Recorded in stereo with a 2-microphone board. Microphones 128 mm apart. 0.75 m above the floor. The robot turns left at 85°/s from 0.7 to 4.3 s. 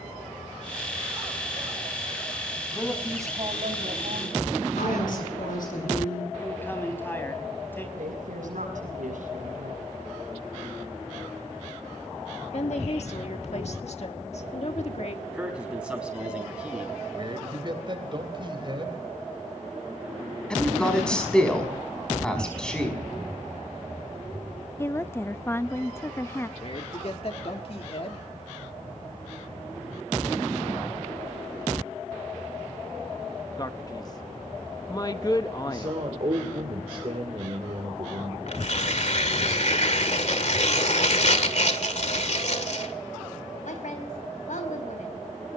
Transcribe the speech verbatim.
Will it please call them the I am supposed to be becoming tired. It appears not to be. And they hastily replaced the stones, and over the grate... Kirk has been subsidizing pee. Where did you get that donkey head? Have you got it stale? Asked she. He looked at her fondly and took her hat. Where did you get that donkey head? Darkness. My good eye. I saw an old woman standing in one of the windows. My friends, long live women.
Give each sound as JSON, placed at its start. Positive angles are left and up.
{"t": 2.6, "sound": "a woman speaking", "azimuth_deg": 30, "distance_m": 4.0}
{"t": 4.8, "sound": "a woman speaking", "side_deg": 85, "distance_m": 7.5}
{"t": 6.4, "sound": "a man speaking", "side_deg": 15, "distance_m": 5.0}
{"t": 8.0, "sound": "a woman speaking", "side_deg": -75, "distance_m": 6.0}
{"t": 12.5, "sound": "a woman speaking", "side_deg": 55, "distance_m": 1.5}
{"t": 15.2, "sound": "a man speaking", "side_deg": -10, "distance_m": 5.0}
{"t": 17.1, "sound": "a man speaking", "side_deg": -35, "distance_m": 3.5}
{"t": 20.5, "sound": "a man speaking", "side_deg": 5, "distance_m": 5.5}
{"t": 24.8, "sound": "a woman speaking", "side_deg": 20, "distance_m": 0.5}
{"t": 26.6, "sound": "a man speaking", "side_deg": 50, "distance_m": 1.9}
{"t": 33.6, "sound": "a man speaking", "side_deg": 30, "distance_m": 0.9}
{"t": 35.6, "sound": "a man speaking", "side_deg": -45, "distance_m": 2.5}
{"t": 38.5, "sound": "tearing paper", "side_deg": 55, "distance_m": 2.0}
{"t": 43.6, "sound": "a woman speaking", "side_deg": 70, "distance_m": 4.5}